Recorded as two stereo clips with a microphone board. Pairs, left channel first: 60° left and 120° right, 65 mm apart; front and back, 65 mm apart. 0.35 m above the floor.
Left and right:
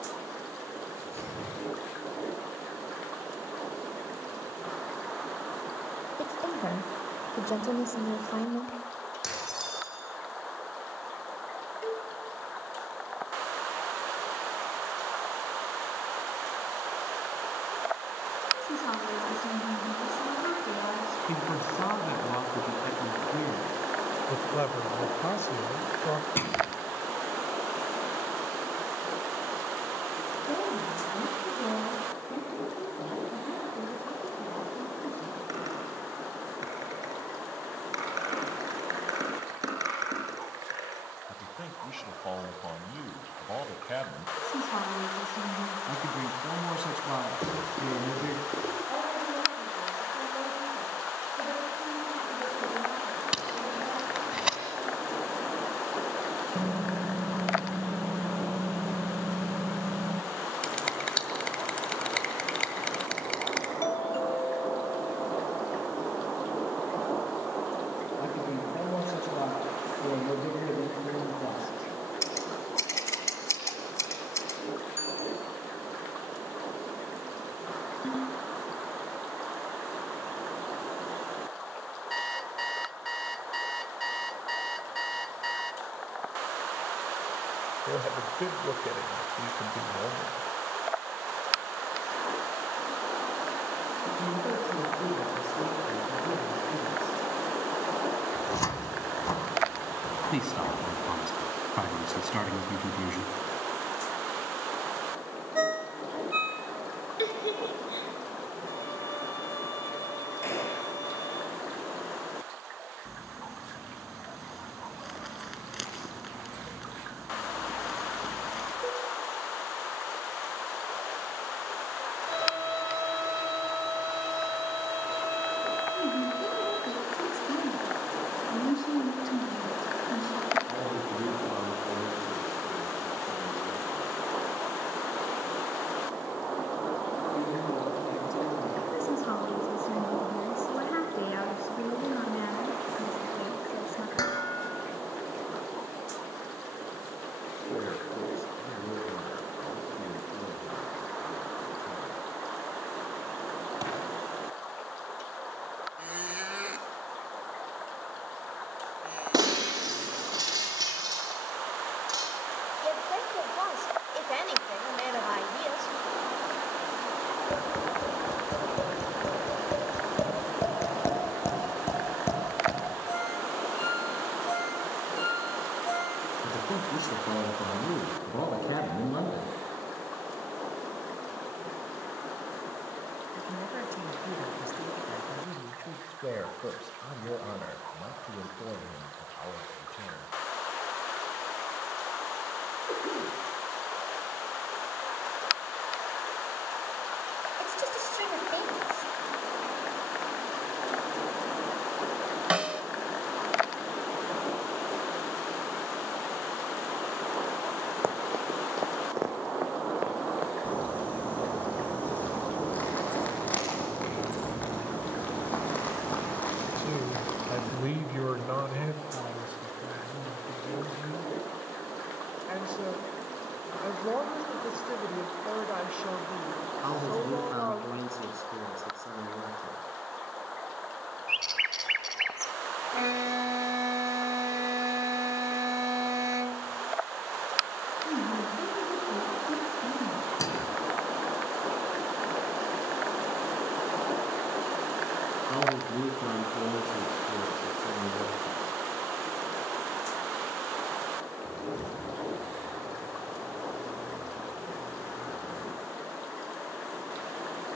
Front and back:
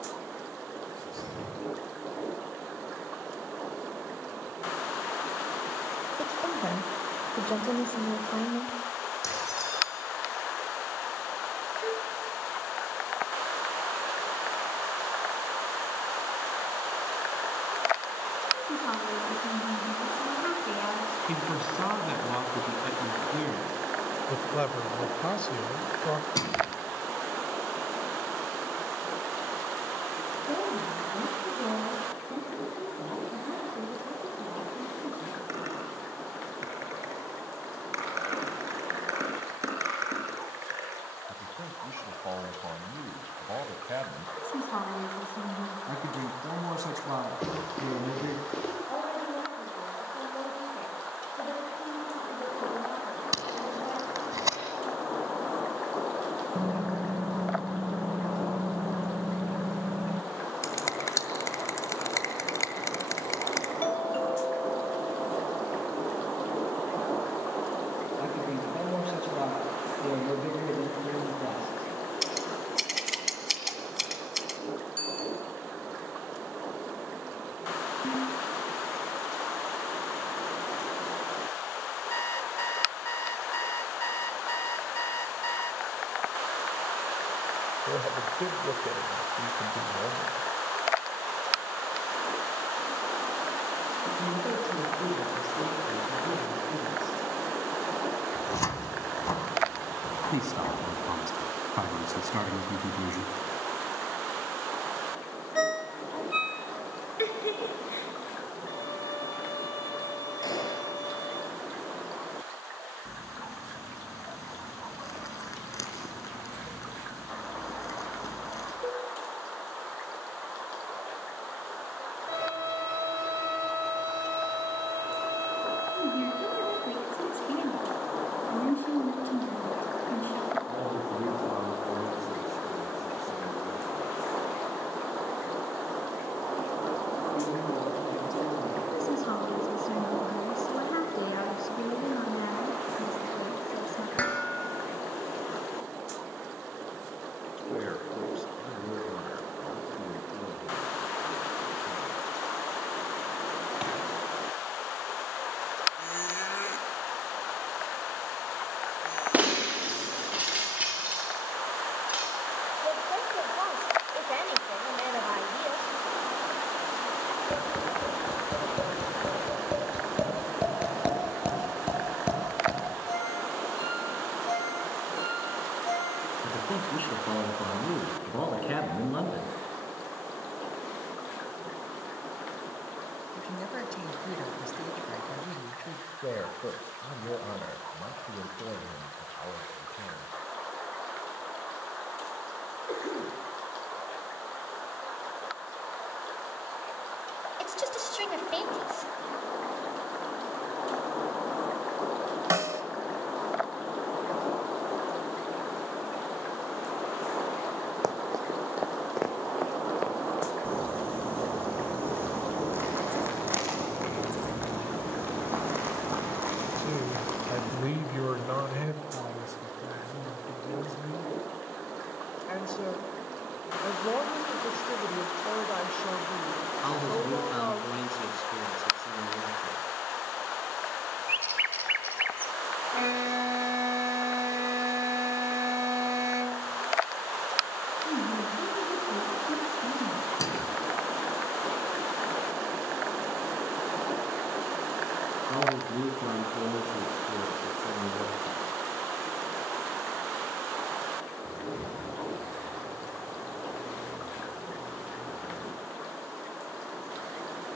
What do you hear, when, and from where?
0.9 s a sneeze: 165° right, 8 m
6.2 s a woman speaking: 60° left, 1.1 m
9.2 s dishes clattering: 40° right, 9.5 m
11.8 s a cowbell: 125° left, 1.9 m
18.5 s a woman speaking: 70° left, 4.5 m
21.3 s a man speaking: 105° left, 3 m
24.3 s a man speaking: 60° left, 1.2 m
26.4 s a microwave: 5° left, 2.0 m
30.5 s a woman speaking: 115° left, 8 m
35.5 s typing on a keyboard: 140° right, 6 m
41.3 s a man speaking: 155° left, 1.7 m
44.4 s a woman speaking: 55° left, 3.5 m
45.9 s a man speaking: 170° left, 2.5 m
47.4 s running footsteps: 85° right, 8 m; by 48.8 s 70° right, 9 m
48.9 s a woman speaking: 60° right, 8.5 m
53.3 s tape being pulled: 165° left, 2.5 m
56.5 s typing on a keyboard: straight behind, 1.0 m
60.6 s a finger snap: 10° right, 2 m
63.8 s a doorbell: 45° left, 3 m
68.2 s a man speaking: 110° left, 9 m
72.2 s scissors: 95° left, 2.5 m
75.0 s a bicycle bell: 70° right, 3 m
78.0 s a ringtone: 15° right, 1.1 m
82.1 s an alarm clock: 25° right, 0.7 m
87.9 s a man speaking: 140° left, 1.4 m
94.0 s a man speaking: 170° right, 6.5 m
98.3 s a cupboard door: 35° left, 0.8 m
100.3 s a man speaking: 160° left, 2.5 m
105.5 s a ringtone: 120° right, 0.7 m
107.2 s a giggle: 45° left, 2.5 m
108.7 s a violin: 25° left, 4.5 m
110.4 s a gunshot: 10° left, 3 m
113.0 s crumpling: 30° right, 4 m
118.8 s a cowbell: 140° left, 4.5 m
122.3 s a violin: 145° right, 10 m
126.0 s a woman speaking: 65° left, 7.5 m
130.7 s a man speaking: 155° right, 6 m
137.3 s a man speaking: 20° left, 8 m
138.9 s a woman speaking: 10° left, 4 m
144.2 s dishes clattering: 70° left, 3.5 m
147.6 s a man speaking: 100° left, 4.5 m
153.8 s a clap: 105° right, 7 m
156.0 s a squeak: 55° right, 1.3 m
159.3 s breaking glass: 110° right, 6 m
162.8 s a woman speaking: 145° left, 1.8 m
167.5 s tapping: 110° left, 7 m
173.1 s a ringtone: 5° left, 8.5 m
176.4 s a man speaking: 65° left, 4.5 m
183.3 s a man speaking: 70° right, 1.9 m
186.1 s a man speaking: 40° right, 1.6 m
192.9 s a cough: 20° left, 5.5 m
197.6 s a woman speaking: 95° right, 2 m
202.5 s a snare drum: 175° left, 0.9 m
208.0 s running footsteps: 175° right, 1.2 m; by 210.5 s 60° right, 3 m
210.6 s crumpling: 125° left, 5.5 m
216.8 s a man speaking: 160° right, 1.1 m
219.1 s a man speaking: 175° left, 2.5 m
222.5 s a woman speaking: 60° right, 1.4 m
226.8 s a man speaking: 85° right, 4 m
231.3 s a bird: 165° left, 1.6 m
232.9 s a violin: 145° right, 1.0 m
238.0 s a woman speaking: 10° right, 6 m
240.4 s a microwave: 30° left, 3.5 m
245.5 s a man speaking: 145° left, 3 m
251.4 s a cupboard door: 110° left, 6.5 m